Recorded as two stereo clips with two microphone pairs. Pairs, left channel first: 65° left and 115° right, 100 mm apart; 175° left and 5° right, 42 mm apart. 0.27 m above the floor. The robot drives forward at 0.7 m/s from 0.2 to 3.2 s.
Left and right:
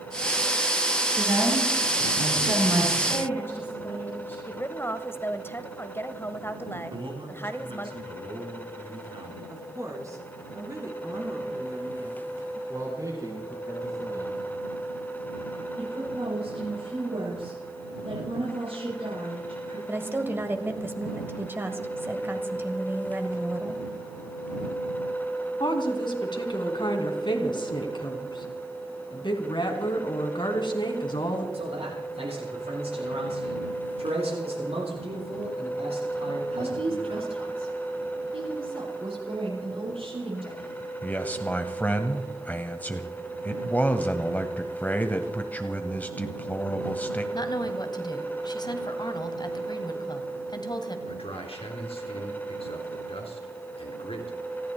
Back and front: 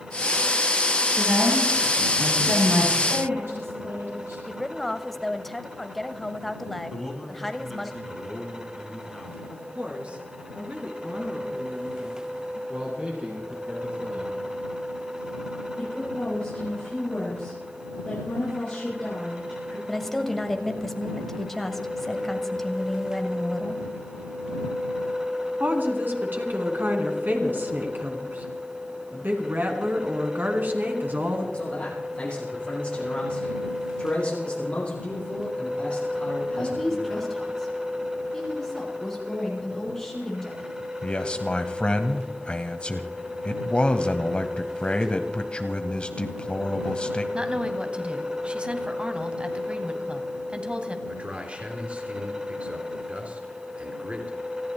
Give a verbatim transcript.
Then, I spend my whole He'd ridden off as though intent upon getting home without delay and hiding his money. Of course, a really honorable man. While baking, prepared to fly. He proposed in a few words that one of us should die. But I still do not admit this movement to be just, said Constantine, leaning reddening a little. Hogs of this particular kind are famous snake killers. A big rattler or a garter snake is all. So that, thanks to the friend's generosity. For instance, the most beautiful and best colored has these dress tops. He himself was wearing an old shooting jacket. Yes, my friend, I answered. It was an electric ray that put you in this deplorable state. Not knowing what to do, she sent for Arnold at the Greenwood Club and told him. A dry chamois steam picks up the dust and grit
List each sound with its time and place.
1.1 s a woman speaking: 45° right, 6 m; by 3.0 s 55° right, 5.5 m
3.1 s a woman speaking: 5° right, 9 m
4.5 s a woman speaking: 95° left, 0.9 m
6.9 s a man speaking: 95° right, 4 m
9.5 s a woman speaking: 60° right, 4 m
12.7 s a man speaking: 60° right, 7.5 m
15.8 s a woman speaking: 120° right, 9.5 m
19.9 s a woman speaking: 110° right, 1.6 m
25.6 s a woman speaking: 30° left, 3 m
31.5 s a man speaking: 120° right, 9.5 m
36.5 s a woman speaking: 100° right, 8 m
41.0 s a man speaking: 130° left, 1.1 m
47.3 s a woman speaking: 50° left, 1.8 m
51.1 s a man speaking: 50° left, 4 m